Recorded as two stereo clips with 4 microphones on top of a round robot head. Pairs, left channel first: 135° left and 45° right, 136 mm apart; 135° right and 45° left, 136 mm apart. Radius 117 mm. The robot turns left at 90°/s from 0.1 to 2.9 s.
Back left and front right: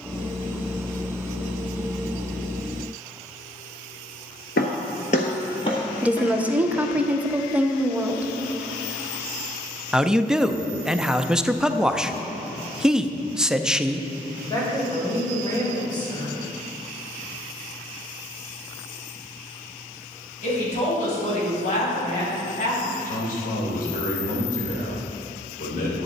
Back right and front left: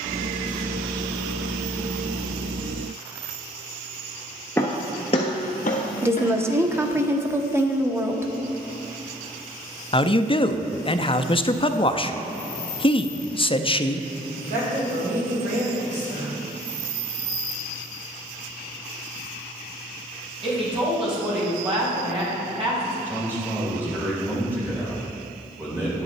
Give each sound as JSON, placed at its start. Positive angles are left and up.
{"t": 4.6, "sound": "footsteps", "azimuth_deg": 150, "distance_m": 0.7}
{"t": 6.0, "sound": "a woman speaking", "azimuth_deg": 15, "distance_m": 1.0}
{"t": 9.9, "sound": "a man speaking", "azimuth_deg": -130, "distance_m": 0.6}
{"t": 14.4, "sound": "a woman speaking", "azimuth_deg": 75, "distance_m": 3.0}
{"t": 20.4, "sound": "a woman speaking", "azimuth_deg": 100, "distance_m": 4.0}
{"t": 23.1, "sound": "a man speaking", "azimuth_deg": 120, "distance_m": 3.0}